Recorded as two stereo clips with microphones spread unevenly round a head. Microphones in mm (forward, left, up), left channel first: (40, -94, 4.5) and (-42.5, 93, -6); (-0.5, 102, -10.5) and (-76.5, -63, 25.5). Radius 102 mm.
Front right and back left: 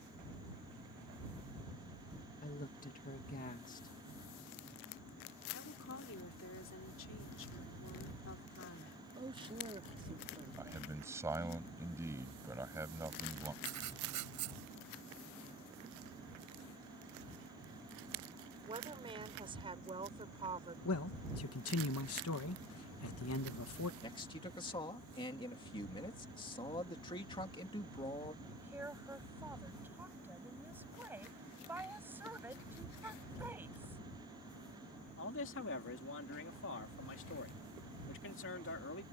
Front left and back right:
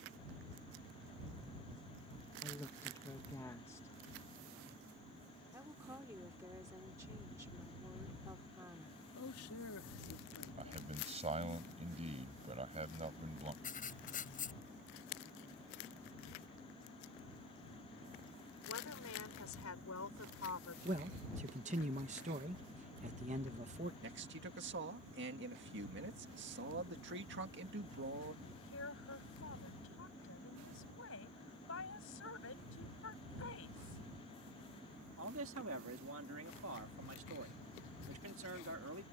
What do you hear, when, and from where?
2.4 s a woman speaking: 15° right
5.5 s a woman speaking: 40° right
9.2 s a man speaking: 45° left
10.6 s a man speaking: 170° right
13.6 s writing: 115° left
18.7 s a woman speaking: 45° left
20.9 s a man speaking: 60° right
24.0 s a man speaking: 135° right
28.4 s a woman speaking: 30° left
35.2 s a man speaking: 95° right